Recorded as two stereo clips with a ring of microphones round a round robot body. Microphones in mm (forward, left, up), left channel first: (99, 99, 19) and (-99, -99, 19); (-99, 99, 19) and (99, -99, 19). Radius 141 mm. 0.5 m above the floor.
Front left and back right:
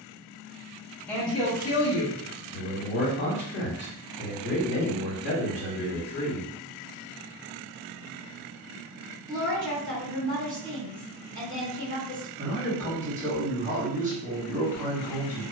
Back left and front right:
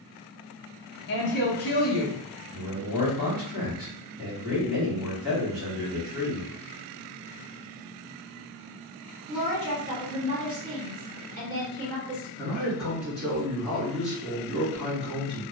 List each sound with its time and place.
1.1 s a woman speaking: 125° left, 0.8 m; by 2.2 s 80° left, 1.2 m
2.5 s a man speaking: 35° left, 1.4 m
9.3 s a woman speaking: 125° right, 1.6 m
12.4 s a man speaking: 125° right, 1.4 m